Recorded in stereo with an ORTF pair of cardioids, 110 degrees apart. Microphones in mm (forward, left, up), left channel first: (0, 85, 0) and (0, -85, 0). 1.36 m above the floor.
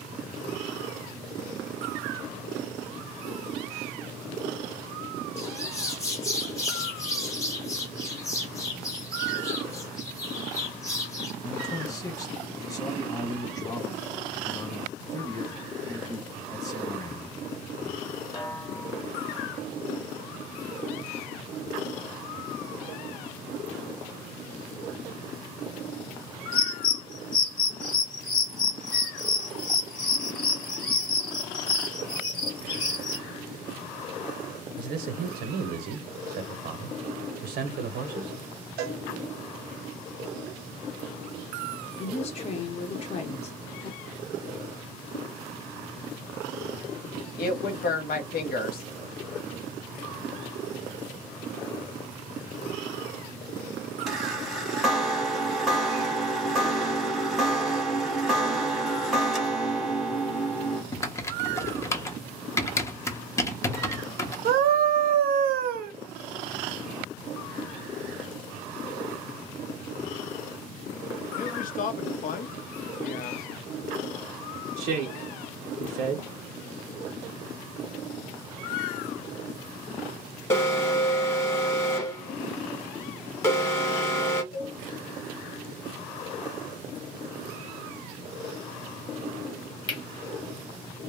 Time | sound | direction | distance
5.4 | a bird | 20° left | 1.1 m
11.4 | a man speaking | 20° left | 1.3 m
18.3 | a snare drum | 20° left | 1.1 m
26.5 | a bird | 30° left | 1.1 m
34.8 | a man speaking | 65° right | 0.8 m
38.8 | a cowbell | 70° right | 0.6 m
42.0 | a woman speaking | 40° left | 0.9 m
47.4 | a woman speaking | 65° left | 1.0 m
54.1 | a chime | straight ahead | 0.9 m
60.9 | typing on a keyboard | 15° left | 0.7 m
64.5 | a scream | 65° right | 0.8 m
71.4 | a man speaking | 55° left | 0.7 m
74.8 | a woman speaking | 70° right | 0.7 m
80.5 | an alarm | 15° left | 1.2 m
84.5 | a cowbell | 30° left | 1.1 m
89.9 | cutlery clinking | 25° left | 1.2 m